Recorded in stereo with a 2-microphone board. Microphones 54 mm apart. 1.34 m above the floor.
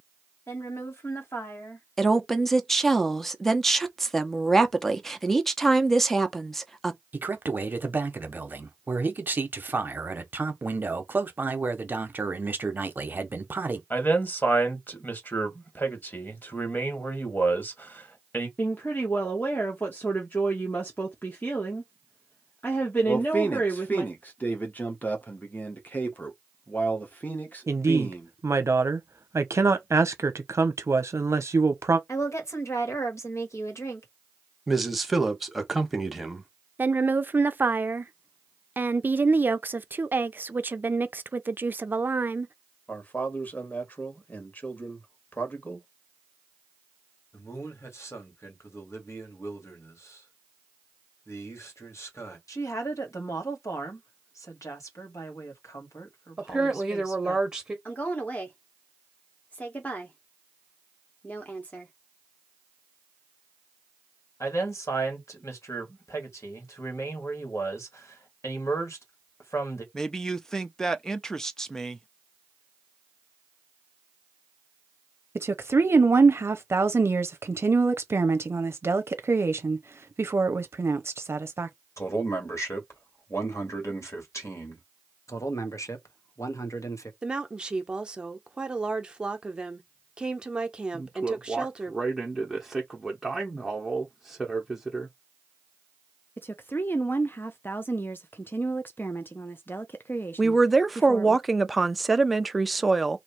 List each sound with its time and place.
0.5 s a woman speaking: 55° left (ahead or behind), 1.7 m
2.0 s a woman speaking: 5° left (ahead or behind), 0.8 m
7.1 s a man speaking: 35° right (ahead or behind), 1.0 m
13.9 s a man speaking: 40° left (ahead or behind), 1.8 m
18.6 s a woman speaking: 35° left (ahead or behind), 1.1 m
23.1 s a man speaking: 30° left (ahead or behind), 1.2 m
27.7 s a woman speaking: 60° right (ahead or behind), 0.6 m
32.1 s a woman speaking: 65° left (ahead or behind), 1.6 m
34.7 s a man speaking: centre (ahead or behind), 1.2 m
36.8 s a woman speaking: 35° right (ahead or behind), 0.5 m
42.9 s a man speaking: 35° left (ahead or behind), 1.5 m
47.3 s a man speaking: 60° left (ahead or behind), 2 m
52.5 s a woman speaking: 75° left (ahead or behind), 1.9 m
56.4 s a woman speaking: 5° right (ahead or behind), 1.1 m
57.9 s a woman speaking: 25° left (ahead or behind), 1.3 m
64.4 s a man speaking: 65° left (ahead or behind), 2 m
69.9 s a man speaking: 10° left (ahead or behind), 0.7 m
75.3 s a woman speaking: 55° right (ahead or behind), 0.6 m
82.0 s a man speaking: 60° left (ahead or behind), 2 m
85.3 s a man speaking: 75° left (ahead or behind), 1.0 m
87.2 s a woman speaking: 15° right (ahead or behind), 0.9 m
90.9 s a man speaking: centre (ahead or behind), 1.0 m
96.4 s a woman speaking: 40° left (ahead or behind), 0.5 m
100.4 s a woman speaking: centre (ahead or behind), 0.5 m